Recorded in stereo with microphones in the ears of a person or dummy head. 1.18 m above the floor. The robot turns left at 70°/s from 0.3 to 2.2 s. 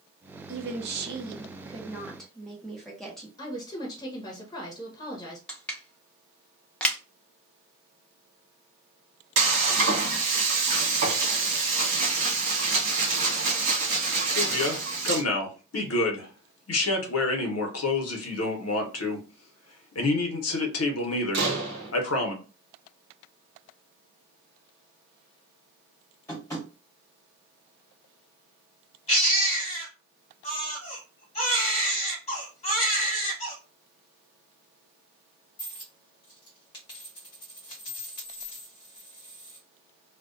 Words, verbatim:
Even she could not make me forget you. I was too much taken by surprise to apologize. Sylvia, come now. Be good. You shan't wear any more clothes if you don't want to. And you needn't sit at table neither. I promise.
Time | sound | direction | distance
0.5 | a woman speaking | 65° right | 0.7 m
3.4 | a woman speaking | 25° left (ahead or behind) | 0.7 m
5.5 | crushing | 10° left (ahead or behind) | 0.6 m
9.4 | frying | 70° right (ahead or behind) | 1.3 m
14.3 | a man speaking | 75° left (ahead or behind) | 0.8 m
21.3 | a door slam | 65° right (ahead or behind) | 1.1 m
26.3 | tapping | 10° left (ahead or behind) | 1.3 m
29.1 | a baby crying | 30° left (ahead or behind) | 1.1 m
35.6 | a dropped coin | 25° left (ahead or behind) | 1.0 m